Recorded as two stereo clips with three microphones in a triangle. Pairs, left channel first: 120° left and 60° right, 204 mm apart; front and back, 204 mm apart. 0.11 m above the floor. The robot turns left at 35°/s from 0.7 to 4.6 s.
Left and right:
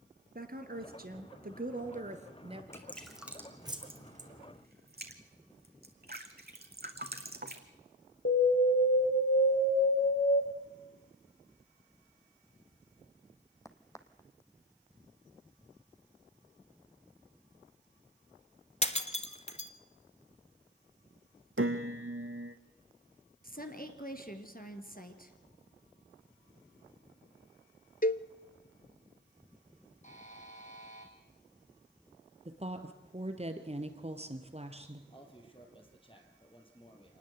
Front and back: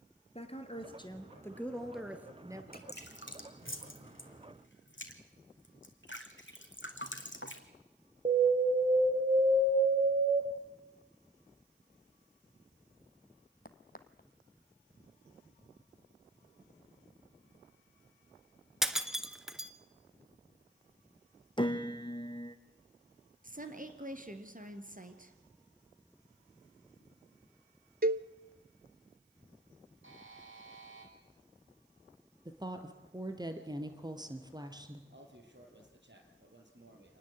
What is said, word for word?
Back on Earth, Jim. The good old Earth, Nick. Some eight glaciers are in sight. The thought of poor dead Annie Colson flashed in the... All too short was the check, but once more we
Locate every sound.
0.3 s a woman speaking: 50° right, 1.8 m; by 2.6 s 115° right, 1.8 m
2.7 s dripping: 45° left, 1.8 m; by 7.6 s 25° right, 1.8 m
8.2 s an alarm: 125° left, 3.5 m
13.7 s a crack: 45° left, 1.1 m
18.8 s breaking glass: 95° left, 1.0 m
21.6 s a piano: 65° right, 1.3 m
23.4 s a woman speaking: 145° left, 2 m
28.0 s a cowbell: 155° left, 0.6 m
30.0 s a buzzer: 175° left, 3.5 m
32.5 s a woman speaking: 115° right, 2.0 m
35.1 s a man speaking: straight behind, 3.5 m